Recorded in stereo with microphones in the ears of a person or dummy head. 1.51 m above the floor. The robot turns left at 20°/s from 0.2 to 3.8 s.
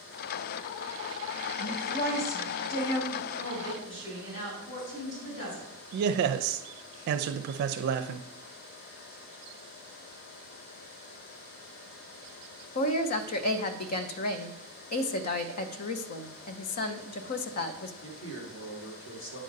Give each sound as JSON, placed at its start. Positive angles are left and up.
{"t": 1.6, "sound": "a woman speaking", "azimuth_deg": 55, "distance_m": 1.5}
{"t": 3.4, "sound": "a woman speaking", "side_deg": 50, "distance_m": 3.5}
{"t": 5.9, "sound": "a man speaking", "side_deg": -60, "distance_m": 0.5}
{"t": 12.8, "sound": "a woman speaking", "side_deg": 50, "distance_m": 0.6}
{"t": 18.0, "sound": "a man speaking", "side_deg": 75, "distance_m": 3.0}